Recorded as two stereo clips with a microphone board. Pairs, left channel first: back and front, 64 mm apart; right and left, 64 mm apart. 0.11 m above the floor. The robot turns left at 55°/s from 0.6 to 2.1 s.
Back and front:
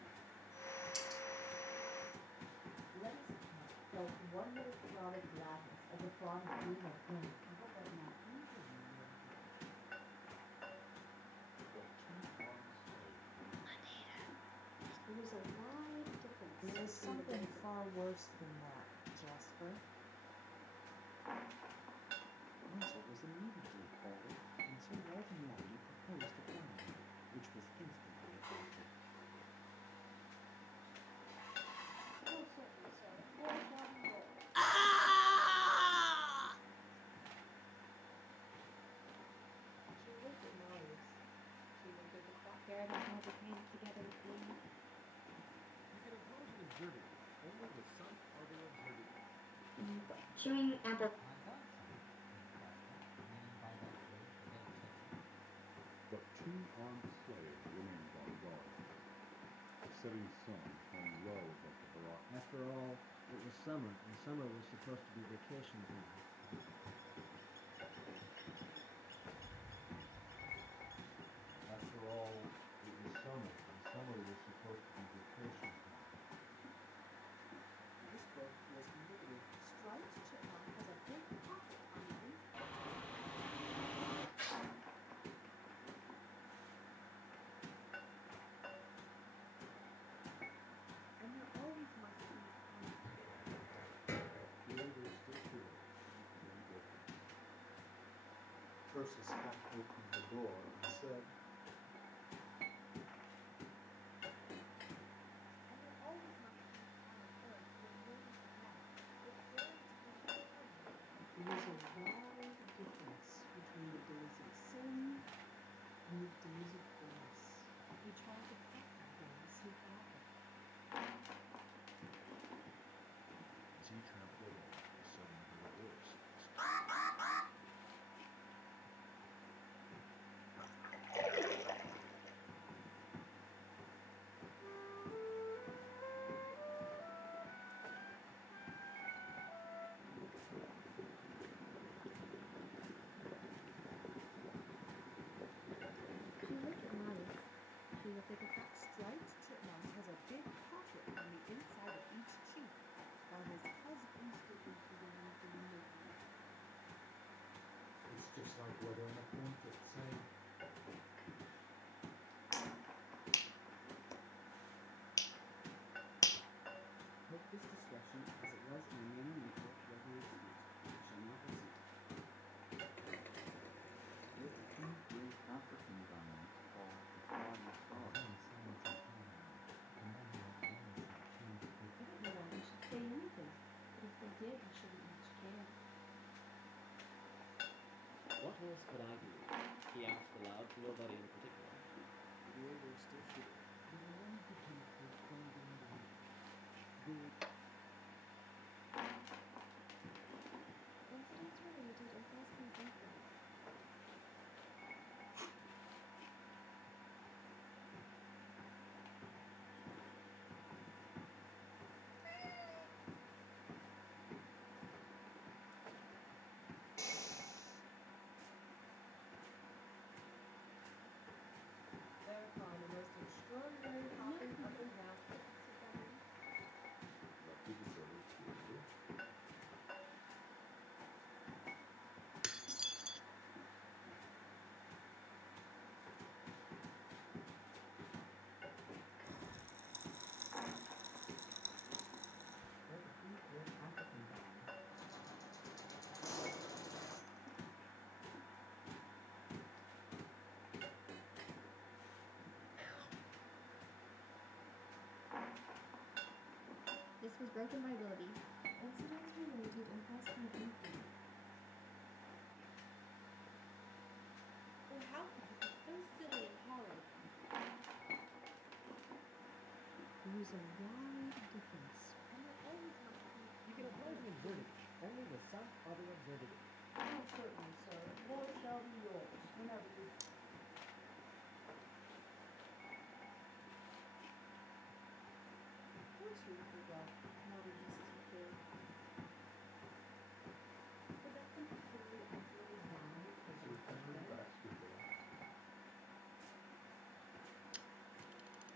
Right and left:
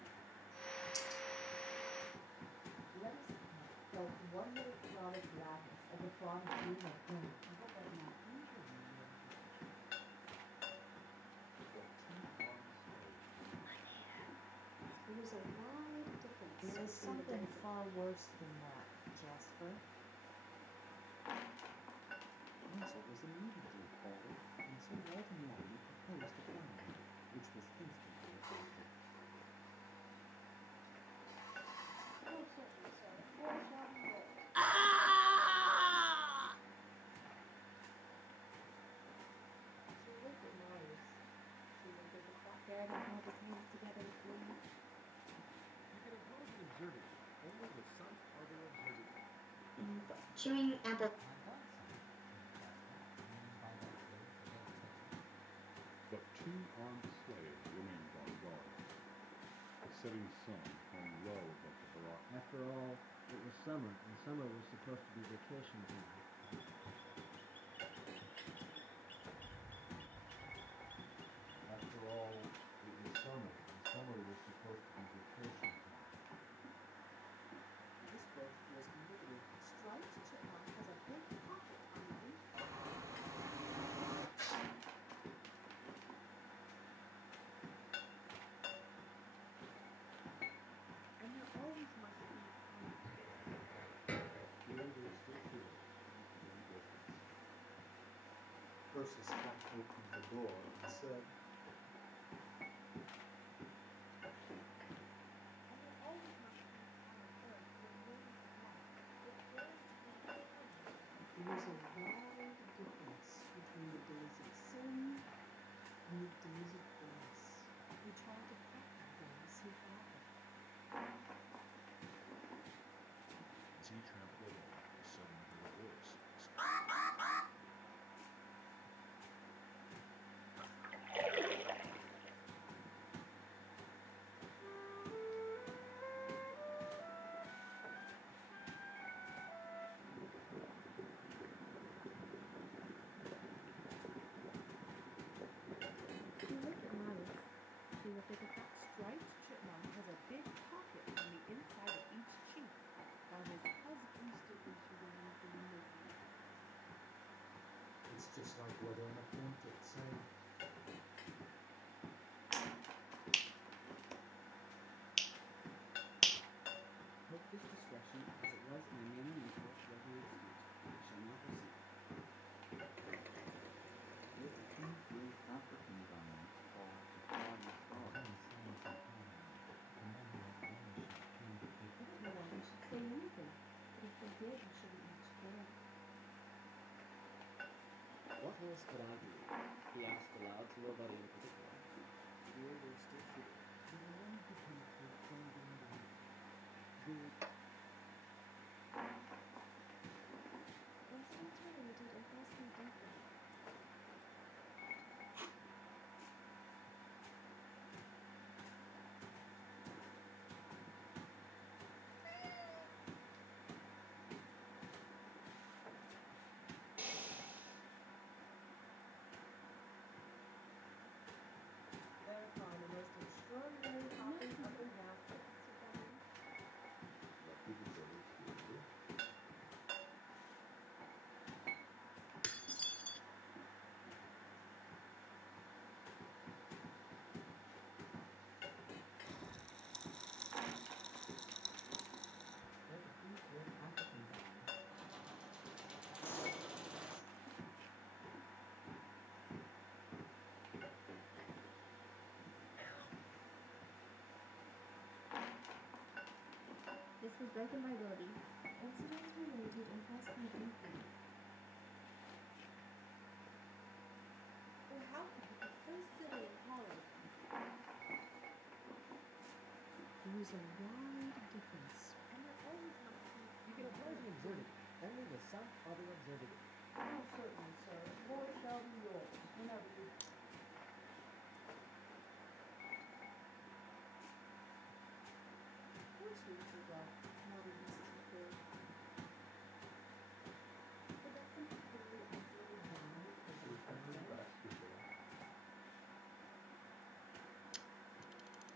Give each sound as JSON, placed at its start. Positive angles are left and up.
{"t": 0.9, "sound": "breaking glass", "azimuth_deg": -80, "distance_m": 3.0}
{"t": 2.9, "sound": "a woman speaking", "azimuth_deg": -120, "distance_m": 5.0}
{"t": 7.5, "sound": "a woman speaking", "azimuth_deg": 40, "distance_m": 4.0}
{"t": 11.7, "sound": "a man speaking", "azimuth_deg": -110, "distance_m": 4.5}
{"t": 13.6, "sound": "whispering", "azimuth_deg": -85, "distance_m": 1.3}
{"t": 15.1, "sound": "a woman speaking", "azimuth_deg": 110, "distance_m": 4.5}
{"t": 16.6, "sound": "a woman speaking", "azimuth_deg": -135, "distance_m": 4.0}
{"t": 22.7, "sound": "a man speaking", "azimuth_deg": -90, "distance_m": 3.5}
{"t": 28.2, "sound": "dishes clattering", "azimuth_deg": -120, "distance_m": 8.5}
{"t": 32.3, "sound": "a woman speaking", "azimuth_deg": 45, "distance_m": 4.5}
{"t": 34.5, "sound": "a scream", "azimuth_deg": 85, "distance_m": 1.4}
{"t": 40.0, "sound": "a woman speaking", "azimuth_deg": -95, "distance_m": 6.5}
{"t": 42.7, "sound": "a woman speaking", "azimuth_deg": 65, "distance_m": 3.0}
{"t": 45.9, "sound": "a man speaking", "azimuth_deg": -45, "distance_m": 1.6}
{"t": 49.8, "sound": "chewing", "azimuth_deg": -160, "distance_m": 1.0}
{"t": 51.2, "sound": "a man speaking", "azimuth_deg": 110, "distance_m": 5.0}
{"t": 56.1, "sound": "a man speaking", "azimuth_deg": 15, "distance_m": 1.6}
{"t": 62.3, "sound": "a man speaking", "azimuth_deg": 80, "distance_m": 1.1}
{"t": 66.4, "sound": "a bird", "azimuth_deg": -30, "distance_m": 2.0}
{"t": 71.6, "sound": "a man speaking", "azimuth_deg": -95, "distance_m": 7.0}
{"t": 78.1, "sound": "a man speaking", "azimuth_deg": -130, "distance_m": 6.0}
{"t": 79.6, "sound": "a woman speaking", "azimuth_deg": -100, "distance_m": 4.5}
{"t": 82.5, "sound": "a bird", "azimuth_deg": 115, "distance_m": 3.0}
{"t": 84.4, "sound": "tearing paper", "azimuth_deg": -110, "distance_m": 8.0}
{"t": 91.2, "sound": "a woman speaking", "azimuth_deg": -5, "distance_m": 1.3}
{"t": 93.0, "sound": "a cupboard door", "azimuth_deg": -150, "distance_m": 2.5}
{"t": 94.7, "sound": "a man speaking", "azimuth_deg": -95, "distance_m": 3.0}
{"t": 98.9, "sound": "a man speaking", "azimuth_deg": -105, "distance_m": 7.5}
{"t": 105.7, "sound": "a woman speaking", "azimuth_deg": -105, "distance_m": 8.0}
{"t": 111.4, "sound": "a woman speaking", "azimuth_deg": -100, "distance_m": 5.5}
{"t": 118.0, "sound": "a woman speaking", "azimuth_deg": 55, "distance_m": 2.5}
{"t": 123.7, "sound": "a man speaking", "azimuth_deg": -15, "distance_m": 1.2}
{"t": 126.6, "sound": "an alarm", "azimuth_deg": -140, "distance_m": 2.5}
{"t": 130.6, "sound": "a splash", "azimuth_deg": 150, "distance_m": 1.7}
{"t": 134.6, "sound": "a flute", "azimuth_deg": -155, "distance_m": 4.0}
{"t": 140.0, "sound": "boiling", "azimuth_deg": 105, "distance_m": 1.1}
{"t": 146.4, "sound": "a woman speaking", "azimuth_deg": -135, "distance_m": 1.2}
{"t": 148.8, "sound": "a woman speaking", "azimuth_deg": 145, "distance_m": 2.0}
{"t": 154.2, "sound": "a woman speaking", "azimuth_deg": 15, "distance_m": 2.5}
{"t": 158.1, "sound": "a man speaking", "azimuth_deg": -120, "distance_m": 5.5}
{"t": 162.5, "sound": "a finger snap", "azimuth_deg": -170, "distance_m": 1.8}
{"t": 167.3, "sound": "a man speaking", "azimuth_deg": -145, "distance_m": 1.4}
{"t": 173.0, "sound": "a running tap", "azimuth_deg": 135, "distance_m": 1.4}
{"t": 174.4, "sound": "a man speaking", "azimuth_deg": -100, "distance_m": 4.5}
{"t": 177.9, "sound": "a man speaking", "azimuth_deg": -15, "distance_m": 2.0}
{"t": 182.0, "sound": "a woman speaking", "azimuth_deg": -95, "distance_m": 3.5}
{"t": 188.4, "sound": "a man speaking", "azimuth_deg": 120, "distance_m": 2.5}
{"t": 192.5, "sound": "a man speaking", "azimuth_deg": -85, "distance_m": 2.5}
{"t": 193.9, "sound": "a man speaking", "azimuth_deg": -155, "distance_m": 1.6}
{"t": 197.4, "sound": "a clap", "azimuth_deg": 80, "distance_m": 1.3}
{"t": 201.0, "sound": "a woman speaking", "azimuth_deg": -105, "distance_m": 4.0}
{"t": 205.3, "sound": "tape being pulled", "azimuth_deg": 40, "distance_m": 2.0}
{"t": 212.0, "sound": "a cat meowing", "azimuth_deg": -130, "distance_m": 5.5}
{"t": 217.0, "sound": "frying", "azimuth_deg": 150, "distance_m": 3.0}
{"t": 222.3, "sound": "a woman speaking", "azimuth_deg": -135, "distance_m": 6.0}
{"t": 224.2, "sound": "a woman speaking", "azimuth_deg": 115, "distance_m": 4.0}
{"t": 227.4, "sound": "a man speaking", "azimuth_deg": -115, "distance_m": 7.0}
{"t": 232.4, "sound": "dishes clattering", "azimuth_deg": -60, "distance_m": 0.8}
{"t": 239.2, "sound": "a pop", "azimuth_deg": -20, "distance_m": 1.6}
{"t": 242.9, "sound": "a man speaking", "azimuth_deg": -115, "distance_m": 8.0}
{"t": 244.9, "sound": "keys jangling", "azimuth_deg": 165, "distance_m": 2.5}
{"t": 246.2, "sound": "a gunshot", "azimuth_deg": -145, "distance_m": 3.5}
{"t": 252.8, "sound": "whispering", "azimuth_deg": -60, "distance_m": 1.5}
{"t": 257.2, "sound": "a woman speaking", "azimuth_deg": 70, "distance_m": 1.3}
{"t": 258.7, "sound": "a woman speaking", "azimuth_deg": 50, "distance_m": 4.5}
{"t": 264.9, "sound": "a woman speaking", "azimuth_deg": 75, "distance_m": 3.0}
{"t": 270.2, "sound": "a woman speaking", "azimuth_deg": 160, "distance_m": 1.2}
{"t": 272.3, "sound": "a woman speaking", "azimuth_deg": 15, "distance_m": 1.7}
{"t": 273.7, "sound": "a man speaking", "azimuth_deg": 55, "distance_m": 2.0}
{"t": 277.1, "sound": "a woman speaking", "azimuth_deg": -135, "distance_m": 7.0}
{"t": 280.2, "sound": "scissors", "azimuth_deg": -35, "distance_m": 1.6}
{"t": 286.2, "sound": "a woman speaking", "azimuth_deg": 75, "distance_m": 2.0}
{"t": 291.2, "sound": "a woman speaking", "azimuth_deg": -115, "distance_m": 6.5}
{"t": 293.5, "sound": "a man speaking", "azimuth_deg": -130, "distance_m": 3.0}
{"t": 297.7, "sound": "a camera shutter", "azimuth_deg": 30, "distance_m": 0.8}